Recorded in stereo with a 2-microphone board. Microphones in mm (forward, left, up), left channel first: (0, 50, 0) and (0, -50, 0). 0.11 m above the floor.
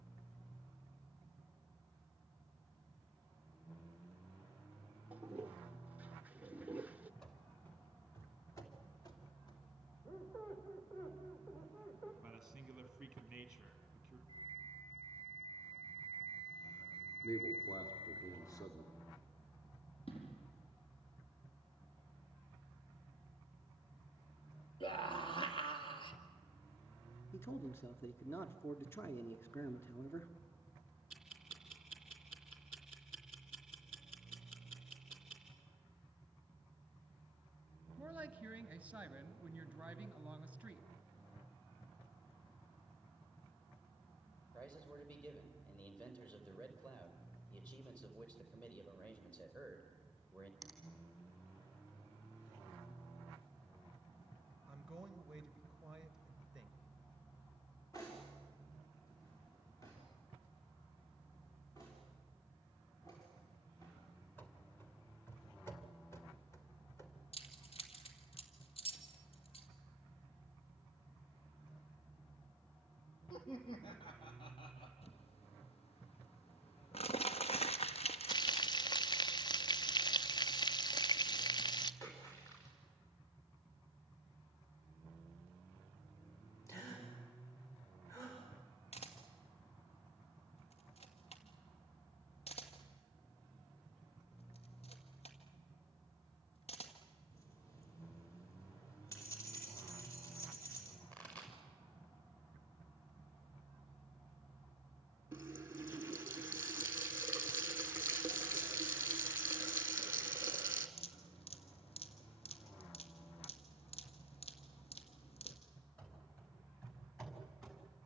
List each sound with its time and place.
5.1 s a toilet flushing: 15° right (ahead or behind), 0.6 m
7.2 s running footsteps: 5° left (ahead or behind), 3 m; by 9.6 s 45° left (ahead or behind), 4 m
10.1 s a squeak: 20° left (ahead or behind), 3.5 m
12.2 s a man speaking: 5° right (ahead or behind), 2.5 m
14.3 s a flute: 50° left (ahead or behind), 2.5 m
17.2 s a man speaking: 30° left (ahead or behind), 2.0 m
20.1 s an explosion: 65° left (ahead or behind), 4.5 m
24.8 s a scream: 50° left (ahead or behind), 2 m
27.3 s a man speaking: 25° left (ahead or behind), 1.2 m
31.1 s ticking: centre (ahead or behind), 3.5 m
38.0 s a woman speaking: 15° right (ahead or behind), 1.2 m
44.5 s a man speaking: 15° left (ahead or behind), 4 m
50.6 s a finger snap: centre (ahead or behind), 3.5 m
54.7 s a man speaking: 5° right (ahead or behind), 1.4 m
57.9 s cutlery clinking: 30° left (ahead or behind), 7 m
64.4 s running footsteps: 15° left (ahead or behind), 2 m; by 67.1 s 25° left (ahead or behind), 3.5 m
67.3 s keys jangling: 65° left (ahead or behind), 2 m
73.3 s laughter: 50° left (ahead or behind), 4 m
75.0 s crumpling: 75° left (ahead or behind), 1.1 m
78.3 s frying: 45° left (ahead or behind), 0.7 m
82.0 s a splash: 30° left (ahead or behind), 5.5 m
86.7 s a gasp: 30° left (ahead or behind), 7.5 m
88.9 s a camera shutter: 80° left, 2.5 m
92.5 s a camera shutter: 75° left (ahead or behind), 1.9 m
97.3 s keys jangling: 30° left (ahead or behind), 3 m
101.1 s a pop: 15° left (ahead or behind), 5.5 m
105.3 s a running tap: 20° right (ahead or behind), 1.4 m
111.0 s dripping: 70° left (ahead or behind), 1.6 m
116.0 s running footsteps: 10° left (ahead or behind), 7 m; by 117.8 s centre (ahead or behind), 5 m